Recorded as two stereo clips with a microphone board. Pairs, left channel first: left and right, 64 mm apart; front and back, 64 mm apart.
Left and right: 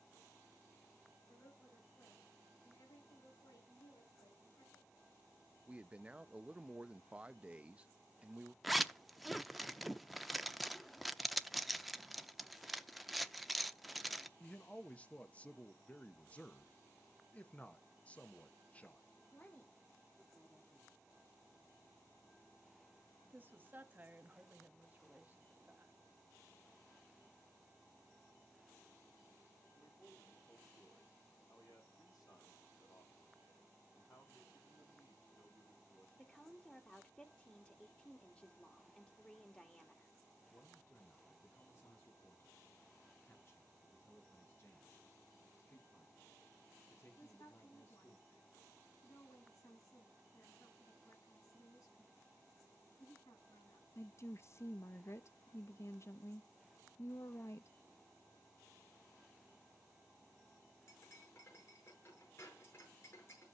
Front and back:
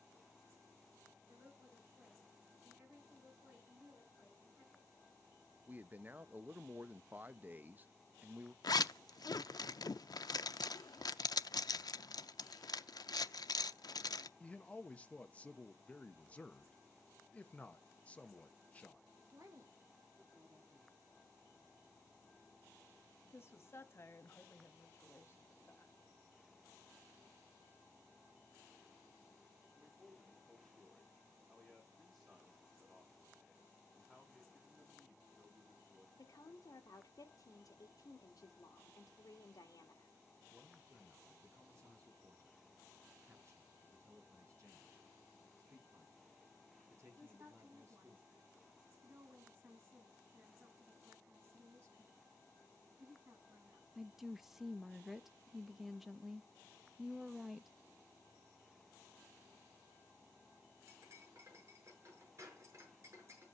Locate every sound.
1.3 s a woman speaking: 130° left, 9.5 m
5.7 s a man speaking: 145° right, 0.5 m
8.6 s a zipper: straight ahead, 0.6 m
14.4 s a man speaking: 45° left, 0.9 m
19.3 s a woman speaking: 150° left, 1.7 m
23.2 s a woman speaking: 35° right, 1.5 m
29.8 s a man speaking: 100° left, 4.5 m
36.1 s a woman speaking: 15° left, 2.5 m
40.5 s a man speaking: 130° left, 6.5 m
47.2 s a woman speaking: 130° left, 5.5 m
54.0 s a woman speaking: 95° left, 0.7 m
60.9 s cutlery clinking: 135° left, 7 m